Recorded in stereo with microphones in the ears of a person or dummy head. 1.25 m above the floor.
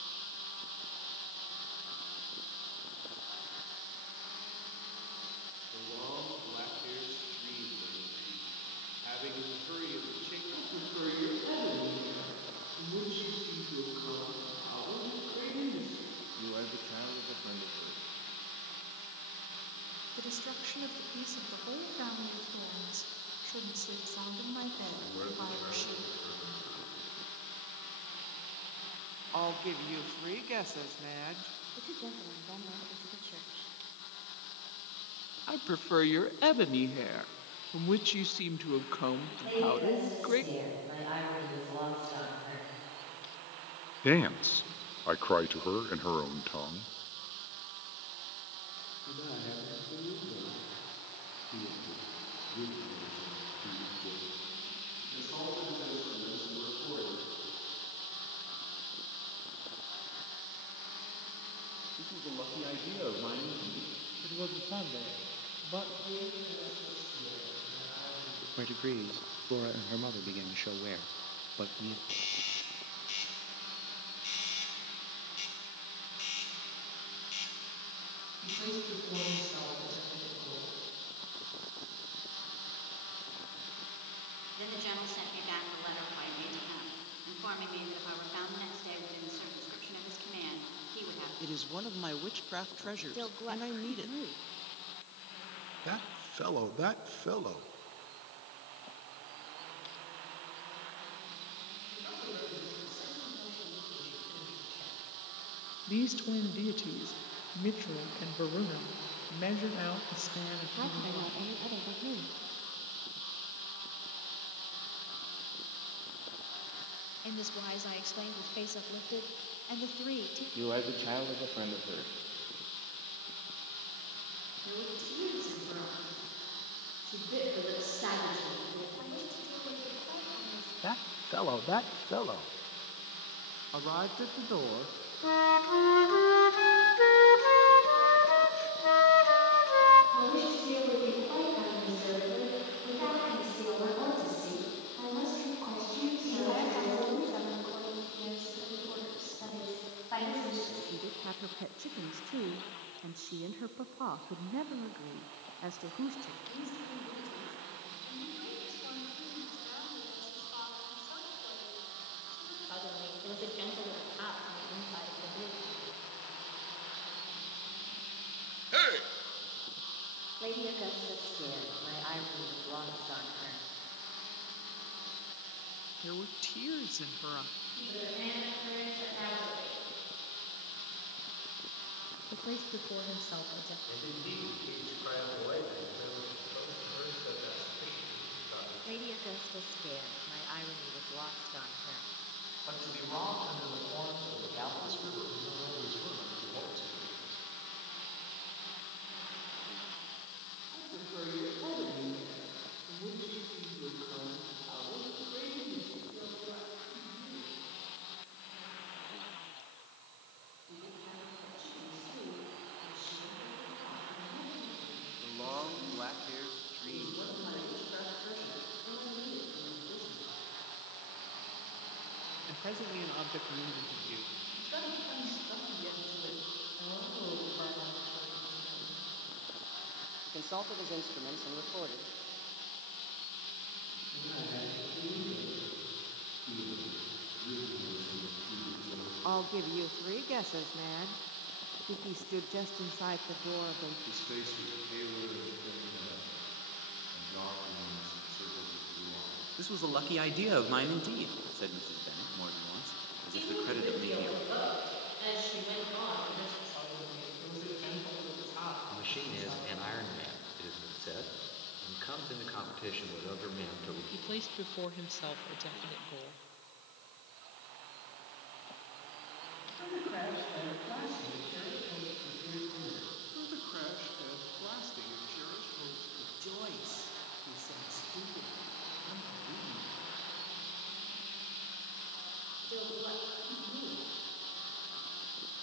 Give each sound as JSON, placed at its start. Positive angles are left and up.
{"t": 5.7, "sound": "a man speaking", "side_deg": -45, "distance_m": 3.0}
{"t": 10.5, "sound": "a woman speaking", "side_deg": -80, "distance_m": 4.0}
{"t": 16.4, "sound": "a man speaking", "side_deg": -85, "distance_m": 1.0}
{"t": 20.1, "sound": "a woman speaking", "side_deg": -65, "distance_m": 2.5}
{"t": 25.0, "sound": "a man speaking", "side_deg": 85, "distance_m": 5.0}
{"t": 29.3, "sound": "a woman speaking", "side_deg": -45, "distance_m": 0.9}
{"t": 31.8, "sound": "a woman speaking", "side_deg": -10, "distance_m": 1.8}
{"t": 35.5, "sound": "a woman speaking", "side_deg": 75, "distance_m": 0.6}
{"t": 39.4, "sound": "a woman speaking", "side_deg": -30, "distance_m": 8.0}
{"t": 44.0, "sound": "a man speaking", "side_deg": 10, "distance_m": 0.5}
{"t": 49.1, "sound": "a man speaking", "side_deg": 35, "distance_m": 3.5}
{"t": 55.0, "sound": "a man speaking", "side_deg": 20, "distance_m": 9.0}
{"t": 62.0, "sound": "a man speaking", "side_deg": -15, "distance_m": 2.5}
{"t": 64.2, "sound": "a man speaking", "side_deg": -10, "distance_m": 1.5}
{"t": 66.0, "sound": "a woman speaking", "side_deg": -85, "distance_m": 6.5}
{"t": 68.6, "sound": "a man speaking", "side_deg": -55, "distance_m": 0.6}
{"t": 72.1, "sound": "a doorbell", "side_deg": 40, "distance_m": 3.0}
{"t": 78.4, "sound": "a woman speaking", "side_deg": -50, "distance_m": 8.0}
{"t": 84.6, "sound": "a woman speaking", "side_deg": -75, "distance_m": 3.0}
{"t": 91.4, "sound": "a woman speaking", "side_deg": 0, "distance_m": 0.5}
{"t": 93.1, "sound": "a woman speaking", "side_deg": -5, "distance_m": 0.6}
{"t": 95.8, "sound": "a man speaking", "side_deg": -60, "distance_m": 0.6}
{"t": 101.9, "sound": "a man speaking", "side_deg": -50, "distance_m": 7.5}
{"t": 105.9, "sound": "a woman speaking", "side_deg": 45, "distance_m": 1.4}
{"t": 110.8, "sound": "a woman speaking", "side_deg": -50, "distance_m": 1.0}
{"t": 117.2, "sound": "a woman speaking", "side_deg": 80, "distance_m": 1.3}
{"t": 120.5, "sound": "a man speaking", "side_deg": -25, "distance_m": 1.0}
{"t": 124.7, "sound": "a woman speaking", "side_deg": -65, "distance_m": 3.0}
{"t": 129.0, "sound": "a woman speaking", "side_deg": 80, "distance_m": 5.0}
{"t": 130.8, "sound": "a man speaking", "side_deg": 20, "distance_m": 0.7}
{"t": 133.7, "sound": "a man speaking", "side_deg": -70, "distance_m": 0.8}
{"t": 135.2, "sound": "a flute", "side_deg": 65, "distance_m": 1.1}
{"t": 140.1, "sound": "a woman speaking", "side_deg": -15, "distance_m": 9.5}
{"t": 146.2, "sound": "a woman speaking", "side_deg": 20, "distance_m": 8.5}
{"t": 150.9, "sound": "a woman speaking", "side_deg": -60, "distance_m": 0.7}
{"t": 156.5, "sound": "a woman speaking", "side_deg": 60, "distance_m": 4.5}
{"t": 158.0, "sound": "a woman speaking", "side_deg": 80, "distance_m": 5.5}
{"t": 162.6, "sound": "a woman speaking", "side_deg": -5, "distance_m": 5.0}
{"t": 168.7, "sound": "a man speaking", "side_deg": -45, "distance_m": 0.6}
{"t": 170.4, "sound": "a woman speaking", "side_deg": -15, "distance_m": 3.0}
{"t": 176.0, "sound": "a woman speaking", "side_deg": 75, "distance_m": 0.8}
{"t": 177.8, "sound": "a woman speaking", "side_deg": -65, "distance_m": 9.0}
{"t": 182.3, "sound": "a woman speaking", "side_deg": 60, "distance_m": 1.5}
{"t": 183.9, "sound": "a man speaking", "side_deg": 80, "distance_m": 4.5}
{"t": 188.8, "sound": "a woman speaking", "side_deg": -5, "distance_m": 1.2}
{"t": 192.7, "sound": "a man speaking", "side_deg": 5, "distance_m": 7.0}
{"t": 194.8, "sound": "a man speaking", "side_deg": -35, "distance_m": 5.0}
{"t": 200.7, "sound": "a woman speaking", "side_deg": -15, "distance_m": 4.5}
{"t": 206.1, "sound": "a woman speaking", "side_deg": -50, "distance_m": 7.5}
{"t": 210.7, "sound": "a woman speaking", "side_deg": -65, "distance_m": 5.0}
{"t": 215.2, "sound": "a man speaking", "side_deg": -10, "distance_m": 1.9}
{"t": 216.8, "sound": "a woman speaking", "side_deg": 65, "distance_m": 4.5}
{"t": 222.5, "sound": "a man speaking", "side_deg": -40, "distance_m": 1.0}
{"t": 224.6, "sound": "a woman speaking", "side_deg": -50, "distance_m": 5.0}
{"t": 226.8, "sound": "a woman speaking", "side_deg": 45, "distance_m": 5.5}
{"t": 230.3, "sound": "a man speaking", "side_deg": -25, "distance_m": 1.0}
{"t": 234.1, "sound": "a man speaking", "side_deg": 45, "distance_m": 10.0}
{"t": 239.2, "sound": "a woman speaking", "side_deg": -50, "distance_m": 0.6}
{"t": 244.1, "sound": "a man speaking", "side_deg": -50, "distance_m": 3.0}
{"t": 249.6, "sound": "a man speaking", "side_deg": -65, "distance_m": 1.0}
{"t": 253.3, "sound": "a woman speaking", "side_deg": -65, "distance_m": 4.5}
{"t": 256.6, "sound": "a woman speaking", "side_deg": 30, "distance_m": 9.0}
{"t": 258.9, "sound": "a man speaking", "side_deg": 10, "distance_m": 3.5}
{"t": 264.1, "sound": "a woman speaking", "side_deg": 40, "distance_m": 1.0}
{"t": 269.7, "sound": "a man speaking", "side_deg": 10, "distance_m": 6.0}
{"t": 273.2, "sound": "a man speaking", "side_deg": -65, "distance_m": 2.5}
{"t": 276.4, "sound": "a man speaking", "side_deg": -50, "distance_m": 3.0}
{"t": 282.7, "sound": "a woman speaking", "side_deg": -45, "distance_m": 5.0}